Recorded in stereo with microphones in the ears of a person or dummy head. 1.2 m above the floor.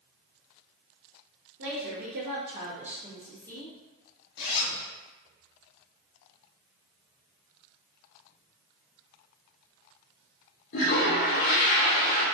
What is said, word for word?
Later, we give up childish things, you see?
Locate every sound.
1.6 s a woman speaking: 70° right (ahead or behind), 0.9 m; by 3.8 s 20° left (ahead or behind), 1.0 m
4.4 s a zipper: 65° left (ahead or behind), 0.6 m
10.7 s a toilet flushing: 50° left (ahead or behind), 0.6 m